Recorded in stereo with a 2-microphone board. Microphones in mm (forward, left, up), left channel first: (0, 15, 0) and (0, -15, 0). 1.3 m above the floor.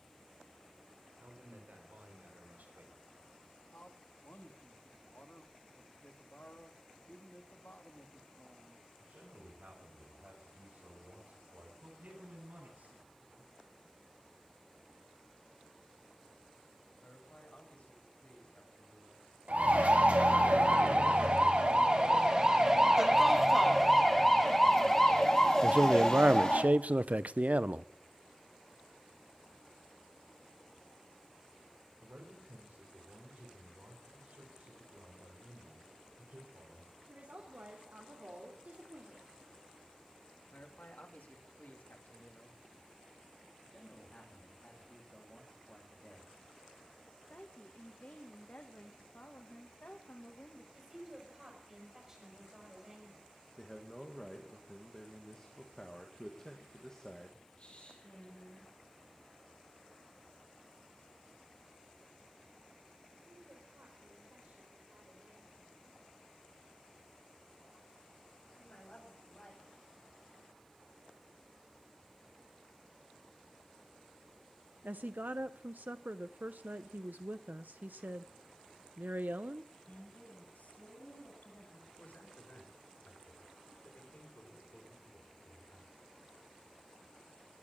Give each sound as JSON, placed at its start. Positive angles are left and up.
{"t": 1.2, "sound": "a man speaking", "side_deg": -85, "distance_m": 4.0}
{"t": 3.7, "sound": "a man speaking", "side_deg": 85, "distance_m": 1.9}
{"t": 9.0, "sound": "a man speaking", "side_deg": -55, "distance_m": 7.0}
{"t": 11.8, "sound": "a man speaking", "side_deg": -65, "distance_m": 10.0}
{"t": 17.0, "sound": "a man speaking", "side_deg": 55, "distance_m": 6.5}
{"t": 19.5, "sound": "a siren", "side_deg": -60, "distance_m": 3.5}
{"t": 25.6, "sound": "a man speaking", "side_deg": -60, "distance_m": 0.6}
{"t": 32.0, "sound": "a man speaking", "side_deg": -70, "distance_m": 4.5}
{"t": 37.1, "sound": "a woman speaking", "side_deg": -75, "distance_m": 3.0}
{"t": 40.5, "sound": "a man speaking", "side_deg": 85, "distance_m": 2.5}
{"t": 43.6, "sound": "a man speaking", "side_deg": 35, "distance_m": 3.0}
{"t": 47.3, "sound": "a woman speaking", "side_deg": 65, "distance_m": 1.8}
{"t": 50.7, "sound": "a woman speaking", "side_deg": -10, "distance_m": 6.5}
{"t": 53.6, "sound": "a man speaking", "side_deg": 25, "distance_m": 1.6}
{"t": 57.6, "sound": "a woman speaking", "side_deg": 45, "distance_m": 7.0}
{"t": 63.1, "sound": "a woman speaking", "side_deg": -75, "distance_m": 4.5}
{"t": 68.5, "sound": "a woman speaking", "side_deg": 55, "distance_m": 6.5}
{"t": 74.8, "sound": "a woman speaking", "side_deg": -85, "distance_m": 0.5}
{"t": 79.9, "sound": "a woman speaking", "side_deg": 70, "distance_m": 7.5}
{"t": 81.9, "sound": "a man speaking", "side_deg": 75, "distance_m": 6.0}